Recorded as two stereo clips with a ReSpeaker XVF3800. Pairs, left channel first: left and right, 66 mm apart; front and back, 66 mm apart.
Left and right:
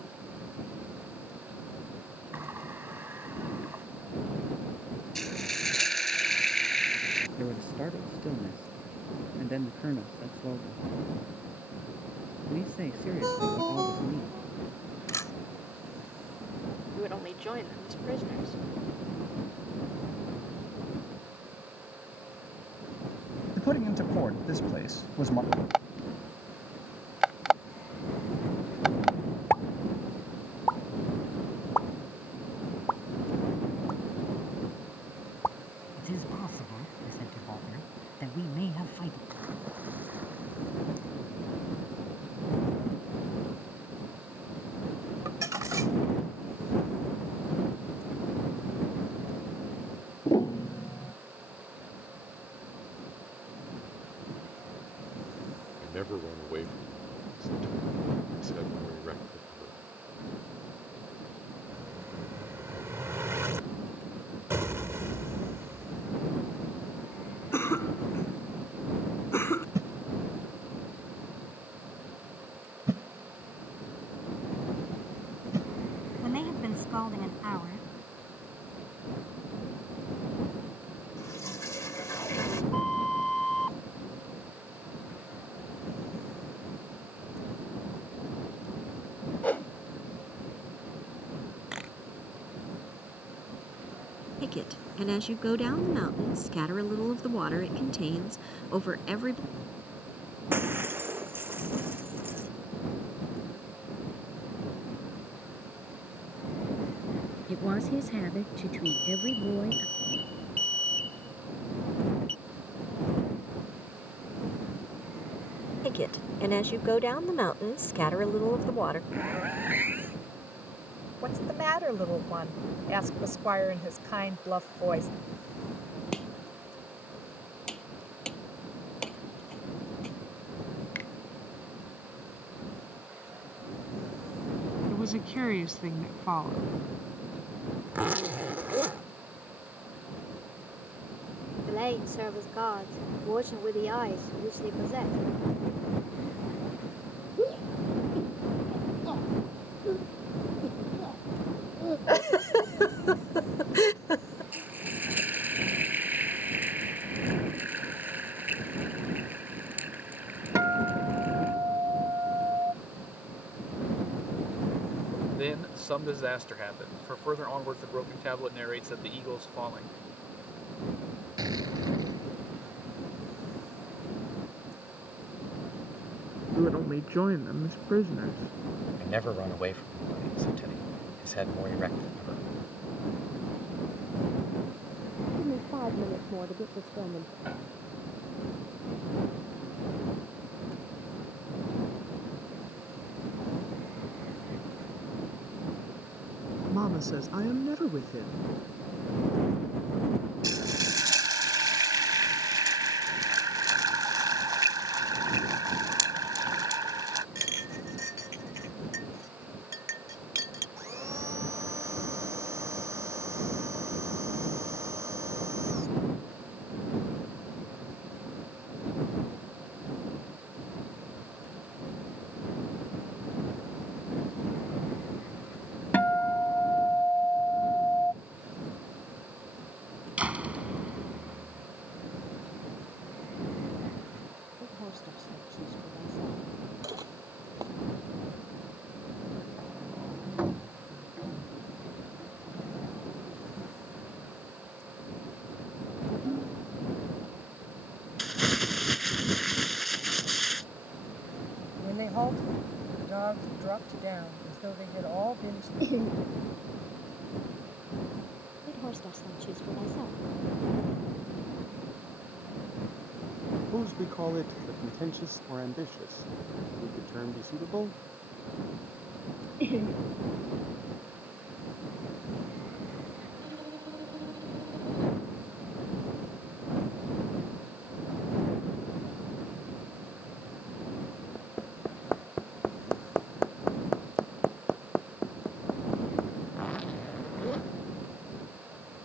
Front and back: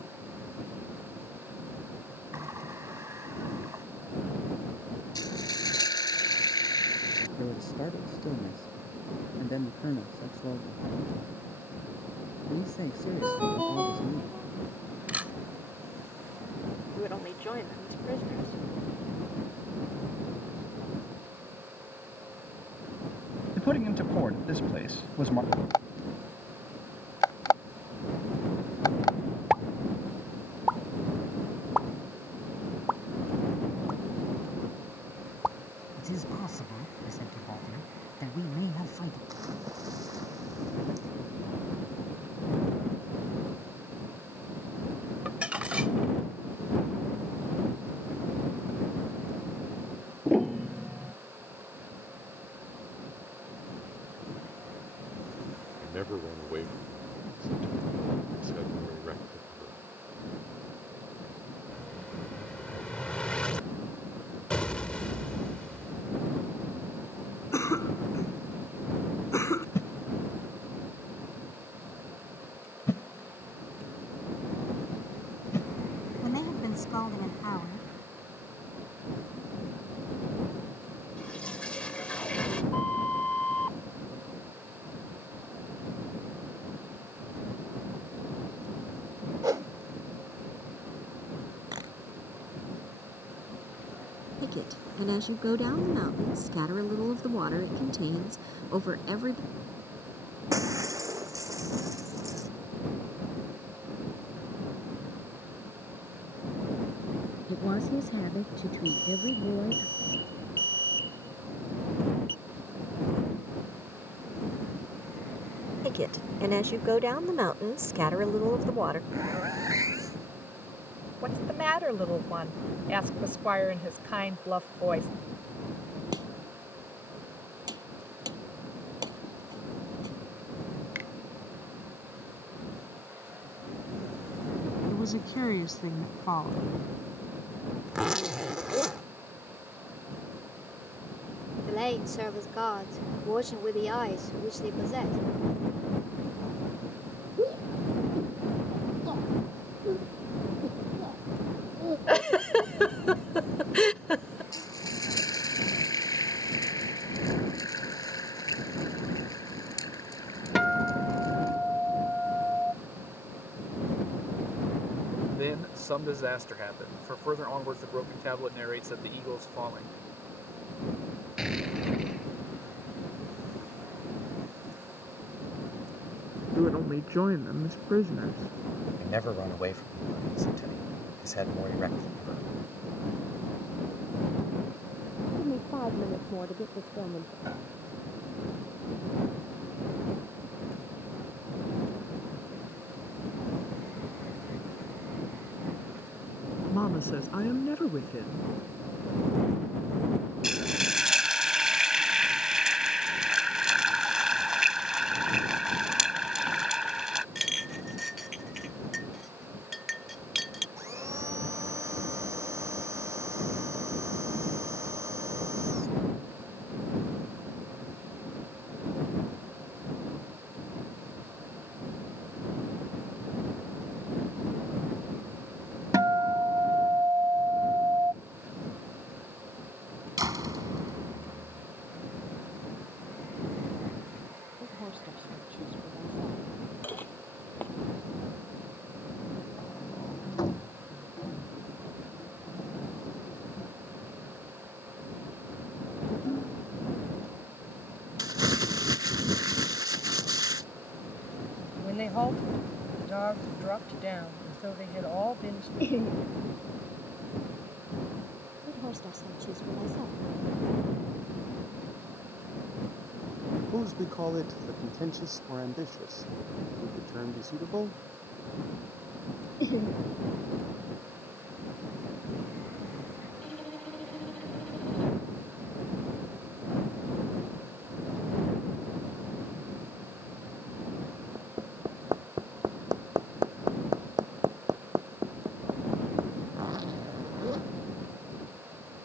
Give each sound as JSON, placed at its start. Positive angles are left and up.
{"t": 2.3, "sound": "a sliding door", "azimuth_deg": -140}
{"t": 5.2, "sound": "frying", "azimuth_deg": 5}
{"t": 7.4, "sound": "a man speaking", "azimuth_deg": -15}
{"t": 13.2, "sound": "a ringtone", "azimuth_deg": -110}
{"t": 15.1, "sound": "a camera shutter", "azimuth_deg": 115}
{"t": 17.0, "sound": "a woman speaking", "azimuth_deg": -15}
{"t": 23.6, "sound": "a man speaking", "azimuth_deg": 65}
{"t": 25.5, "sound": "an alarm clock", "azimuth_deg": -5}
{"t": 29.5, "sound": "a pop", "azimuth_deg": 110}
{"t": 36.0, "sound": "a man speaking", "azimuth_deg": 35}
{"t": 39.3, "sound": "a splash", "azimuth_deg": -150}
{"t": 45.2, "sound": "crumpling", "azimuth_deg": -110}
{"t": 50.2, "sound": "a piano", "azimuth_deg": 90}
{"t": 55.8, "sound": "a man speaking", "azimuth_deg": -150}
{"t": 61.7, "sound": "an explosion", "azimuth_deg": -70}
{"t": 67.5, "sound": "a cough", "azimuth_deg": 40}
{"t": 69.8, "sound": "a whoosh", "azimuth_deg": -50}
{"t": 76.2, "sound": "a woman speaking", "azimuth_deg": -25}
{"t": 81.2, "sound": "a toilet flushing", "azimuth_deg": 65}
{"t": 82.7, "sound": "a flute", "azimuth_deg": 25}
{"t": 89.4, "sound": "a whoosh", "azimuth_deg": 155}
{"t": 91.7, "sound": "a camera shutter", "azimuth_deg": -170}
{"t": 94.4, "sound": "a woman speaking", "azimuth_deg": -170}
{"t": 100.5, "sound": "breaking glass", "azimuth_deg": -145}
{"t": 107.5, "sound": "a woman speaking", "azimuth_deg": 5}
{"t": 108.8, "sound": "an alarm", "azimuth_deg": 25}
{"t": 115.8, "sound": "a woman speaking", "azimuth_deg": 140}
{"t": 119.1, "sound": "a zipper", "azimuth_deg": -150}
{"t": 121.2, "sound": "a woman speaking", "azimuth_deg": -115}
{"t": 126.1, "sound": "chopping", "azimuth_deg": 170}
{"t": 130.9, "sound": "a finger snap", "azimuth_deg": 135}
{"t": 134.9, "sound": "a woman speaking", "azimuth_deg": -15}
{"t": 137.9, "sound": "a zipper", "azimuth_deg": -110}
{"t": 141.7, "sound": "a woman speaking", "azimuth_deg": -85}
{"t": 147.4, "sound": "a shout", "azimuth_deg": 175}
{"t": 152.1, "sound": "a giggle", "azimuth_deg": 70}
{"t": 154.5, "sound": "frying", "azimuth_deg": -25}
{"t": 160.6, "sound": "a guitar", "azimuth_deg": -95}
{"t": 165.3, "sound": "a man speaking", "azimuth_deg": -155}
{"t": 171.4, "sound": "an explosion", "azimuth_deg": -100}
{"t": 176.6, "sound": "a woman speaking", "azimuth_deg": -140}
{"t": 179.0, "sound": "a man speaking", "azimuth_deg": 25}
{"t": 185.4, "sound": "a woman speaking", "azimuth_deg": -55}
{"t": 187.4, "sound": "a piano", "azimuth_deg": -150}
{"t": 196.7, "sound": "a woman speaking", "azimuth_deg": -55}
{"t": 200.4, "sound": "frying", "azimuth_deg": -100}
{"t": 207.3, "sound": "a clink", "azimuth_deg": -95}
{"t": 210.8, "sound": "a blender", "azimuth_deg": -135}
{"t": 225.9, "sound": "a guitar", "azimuth_deg": 150}
{"t": 230.2, "sound": "a door slam", "azimuth_deg": -160}
{"t": 234.6, "sound": "a woman speaking", "azimuth_deg": -110}
{"t": 236.8, "sound": "dishes clattering", "azimuth_deg": -60}
{"t": 239.6, "sound": "a sliding door", "azimuth_deg": -20}
{"t": 246.2, "sound": "hammering", "azimuth_deg": -45}
{"t": 248.2, "sound": "crumpling", "azimuth_deg": 180}
{"t": 251.8, "sound": "a woman speaking", "azimuth_deg": -70}
{"t": 255.8, "sound": "laughter", "azimuth_deg": -55}
{"t": 258.7, "sound": "a woman speaking", "azimuth_deg": 165}
{"t": 263.6, "sound": "a man speaking", "azimuth_deg": -145}
{"t": 269.6, "sound": "laughter", "azimuth_deg": -25}
{"t": 273.4, "sound": "a violin", "azimuth_deg": -75}
{"t": 281.4, "sound": "hammering", "azimuth_deg": 170}
{"t": 286.5, "sound": "a zipper", "azimuth_deg": 165}